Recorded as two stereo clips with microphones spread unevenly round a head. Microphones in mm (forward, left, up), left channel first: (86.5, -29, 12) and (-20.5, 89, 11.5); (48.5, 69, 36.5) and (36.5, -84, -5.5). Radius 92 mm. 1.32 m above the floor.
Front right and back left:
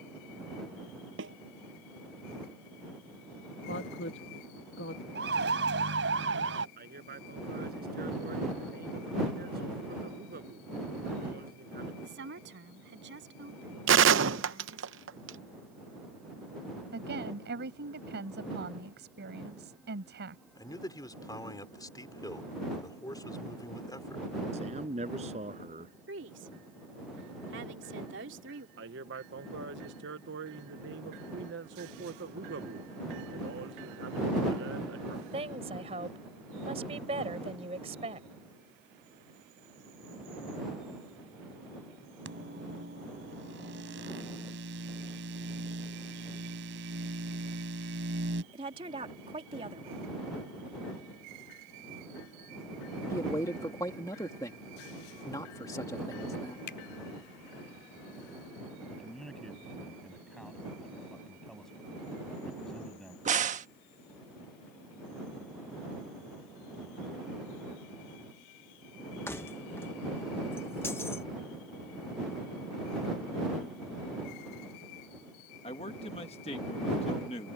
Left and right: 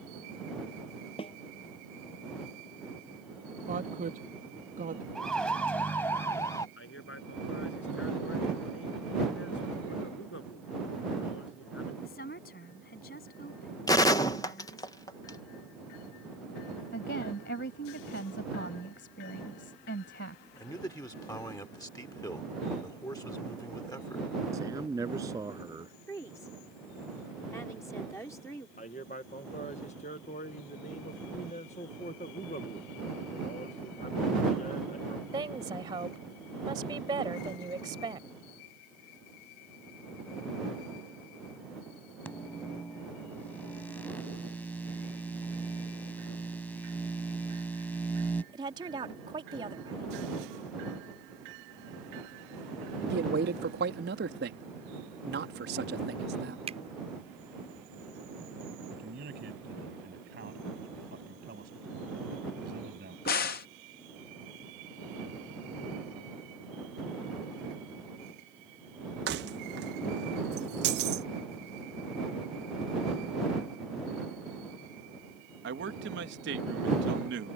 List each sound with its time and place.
1.2 s a snare drum: 145° left
3.7 s a woman speaking: 60° right
5.2 s a siren: 170° left; by 6.7 s 160° left
6.8 s a man speaking: 105° left
12.0 s a woman speaking: 130° left
13.9 s a gunshot: 155° left
16.9 s a woman speaking: 120° left
20.6 s a man speaking: 20° left
24.5 s a man speaking: 170° right
26.1 s a woman speaking: 160° left
28.8 s a man speaking: 145° left
35.3 s a woman speaking: 165° right
42.2 s a microwave: 165° left
48.5 s a woman speaking: 165° right
53.1 s a man speaking: 120° right
56.7 s a finger snap: 40° right
58.9 s a man speaking: 135° right
63.2 s a crack: 95° left
69.3 s keys jangling: 120° right
75.6 s a man speaking: 110° right